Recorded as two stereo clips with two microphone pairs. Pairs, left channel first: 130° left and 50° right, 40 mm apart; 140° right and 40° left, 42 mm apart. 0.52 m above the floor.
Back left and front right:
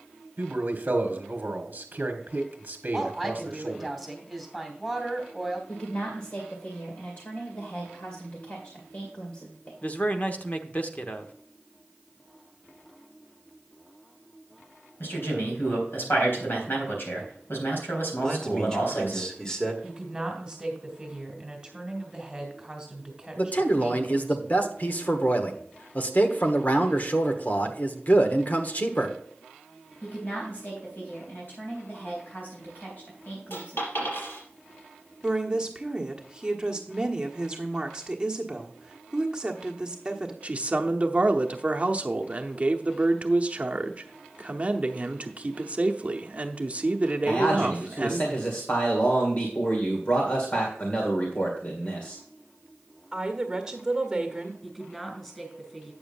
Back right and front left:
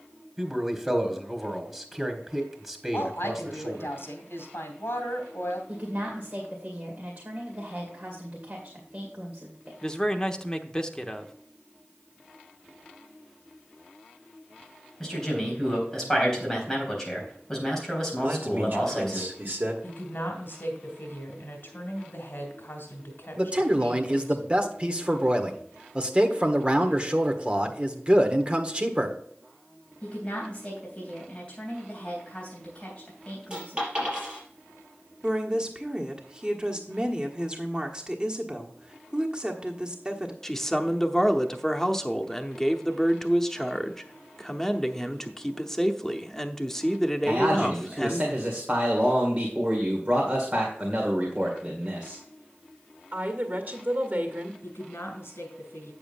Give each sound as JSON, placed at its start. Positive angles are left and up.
{"t": 0.4, "sound": "a man speaking", "azimuth_deg": -35, "distance_m": 1.3}
{"t": 2.9, "sound": "a woman speaking", "azimuth_deg": -150, "distance_m": 3.0}
{"t": 5.7, "sound": "a woman speaking", "azimuth_deg": 95, "distance_m": 2.0}
{"t": 9.8, "sound": "a man speaking", "azimuth_deg": 155, "distance_m": 0.9}
{"t": 15.0, "sound": "a man speaking", "azimuth_deg": 140, "distance_m": 4.0}
{"t": 18.2, "sound": "a man speaking", "azimuth_deg": 55, "distance_m": 1.8}
{"t": 19.8, "sound": "a woman speaking", "azimuth_deg": -135, "distance_m": 1.8}
{"t": 23.4, "sound": "a man speaking", "azimuth_deg": 95, "distance_m": 1.2}
{"t": 30.0, "sound": "a woman speaking", "azimuth_deg": 160, "distance_m": 3.5}
{"t": 33.5, "sound": "a dropped coin", "azimuth_deg": 110, "distance_m": 5.0}
{"t": 35.2, "sound": "a woman speaking", "azimuth_deg": -10, "distance_m": 1.3}
{"t": 40.4, "sound": "a man speaking", "azimuth_deg": -65, "distance_m": 0.8}
{"t": 47.2, "sound": "a man speaking", "azimuth_deg": 95, "distance_m": 2.0}
{"t": 53.1, "sound": "a woman speaking", "azimuth_deg": 15, "distance_m": 1.7}
{"t": 54.6, "sound": "a woman speaking", "azimuth_deg": -150, "distance_m": 4.0}